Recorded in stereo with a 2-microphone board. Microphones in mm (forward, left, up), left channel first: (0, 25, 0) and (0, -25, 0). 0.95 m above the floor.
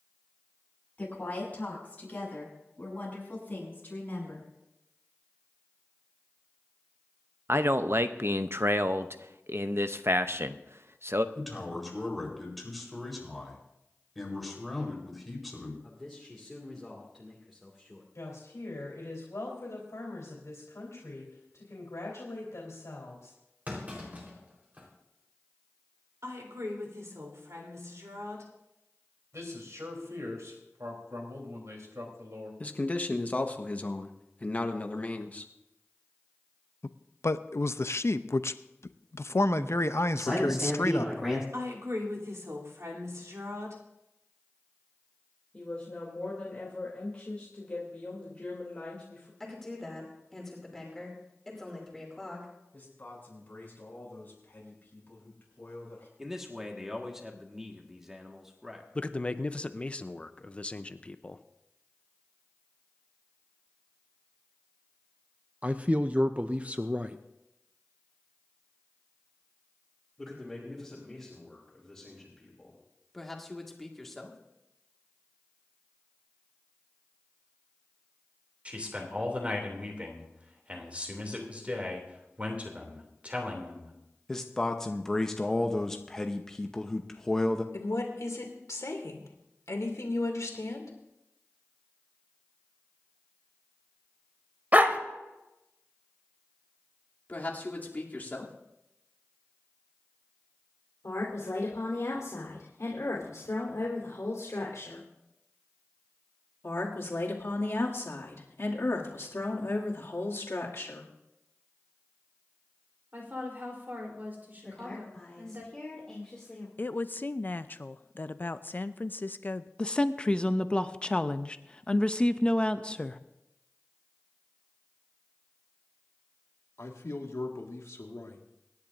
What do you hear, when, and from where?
1.0 s a woman speaking: 30° left (ahead or behind), 6 m; by 4.5 s 40° left (ahead or behind), 8 m
7.5 s a man speaking: 55° right (ahead or behind), 0.7 m
11.3 s a man speaking: centre (ahead or behind), 4 m
15.8 s a man speaking: 5° right (ahead or behind), 2.5 m
18.1 s a woman speaking: 85° left, 3.5 m
23.7 s a clunk: 35° right (ahead or behind), 4 m
26.2 s a woman speaking: 80° right, 3.5 m
29.3 s a man speaking: 90° right, 3.5 m
32.6 s a man speaking: 30° left (ahead or behind), 1.1 m
36.8 s a man speaking: 60° left (ahead or behind), 0.6 m
40.1 s a man speaking: 5° right (ahead or behind), 8.5 m
41.5 s a woman speaking: 70° right (ahead or behind), 3 m
45.5 s a woman speaking: 25° left (ahead or behind), 3 m
49.4 s a woman speaking: 5° left (ahead or behind), 3 m
52.7 s a man speaking: 35° left (ahead or behind), 7.5 m
56.2 s a man speaking: 10° right (ahead or behind), 1.7 m
59.0 s a man speaking: 25° left (ahead or behind), 0.6 m
65.6 s a man speaking: 30° right (ahead or behind), 0.5 m
70.2 s a man speaking: 5° left (ahead or behind), 3 m
73.1 s a man speaking: 5° left (ahead or behind), 1.9 m
78.7 s a man speaking: 30° right (ahead or behind), 3 m
84.3 s a man speaking: 10° left (ahead or behind), 0.8 m
87.7 s a woman speaking: 85° left, 2.5 m
94.7 s a dog barking: 35° right (ahead or behind), 0.9 m
97.3 s a man speaking: 35° left (ahead or behind), 3 m
101.0 s a woman speaking: 80° left, 3.5 m
106.6 s a woman speaking: 60° left (ahead or behind), 2.5 m
113.1 s a woman speaking: 40° right (ahead or behind), 3.5 m
114.6 s a woman speaking: 15° left (ahead or behind), 2.5 m
116.8 s a woman speaking: 40° left (ahead or behind), 0.5 m
119.8 s a woman speaking: 20° left (ahead or behind), 0.5 m
126.8 s a man speaking: 70° left (ahead or behind), 1.9 m